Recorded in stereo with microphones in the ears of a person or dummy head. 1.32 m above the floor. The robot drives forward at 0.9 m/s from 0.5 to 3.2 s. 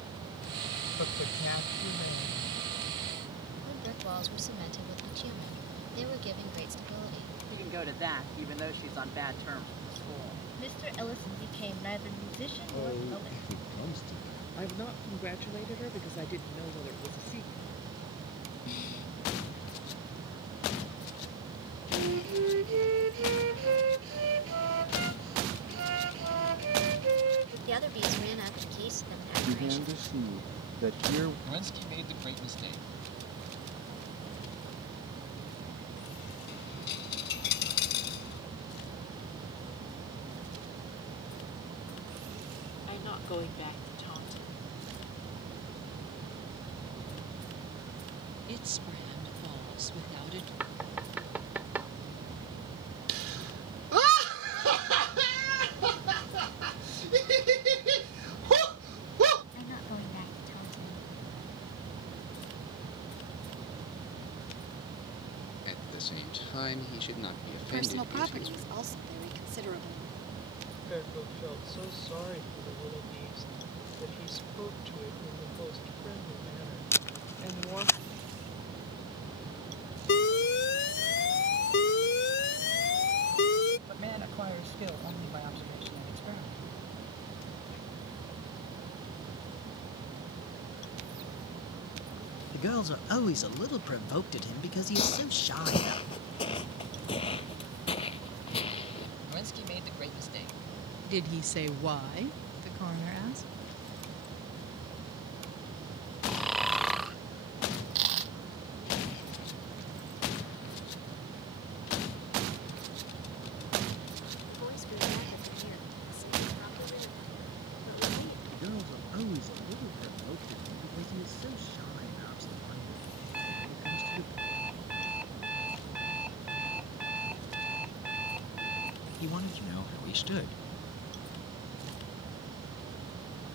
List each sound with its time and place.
1.0 s a woman speaking: 70° left (ahead or behind); by 2.6 s 60° left (ahead or behind)
3.6 s a woman speaking: 65° right (ahead or behind)
7.5 s a woman speaking: 20° right (ahead or behind)
10.6 s a woman speaking: 10° left (ahead or behind)
12.7 s a man speaking: 50° left (ahead or behind)
14.6 s a woman speaking: 15° left (ahead or behind)
18.7 s a snare drum: 50° left (ahead or behind)
21.9 s a flute: 70° right (ahead or behind)
27.7 s a woman speaking: 85° right
29.4 s a man speaking: 60° right (ahead or behind)
31.4 s a man speaking: 25° right (ahead or behind)
36.5 s a dropped coin: 60° left (ahead or behind)
42.9 s a woman speaking: 30° left (ahead or behind)
48.5 s a woman speaking: 30° right (ahead or behind)
50.6 s knocking: 10° right (ahead or behind)
53.1 s laughter: 80° right
59.5 s a woman speaking: 45° left (ahead or behind)
65.7 s a man speaking: 30° left (ahead or behind)
67.6 s a woman speaking: 55° right (ahead or behind)
70.9 s a woman speaking: centre (ahead or behind)
76.9 s tape being pulled: 10° left (ahead or behind)
80.1 s an alarm: 55° left (ahead or behind)
83.9 s a man speaking: 35° right (ahead or behind)
92.5 s a man speaking: 80° left
95.0 s footsteps: 35° left (ahead or behind)
99.3 s a man speaking: 50° right (ahead or behind)
101.0 s a woman speaking: 60° right (ahead or behind)
106.3 s snoring: centre (ahead or behind)
107.7 s a dropped coin: 35° right (ahead or behind)
114.5 s a woman speaking: 75° left (ahead or behind)
118.5 s a man speaking: 55° right (ahead or behind)
123.3 s an alarm clock: 10° right (ahead or behind)
129.2 s a man speaking: 75° left (ahead or behind)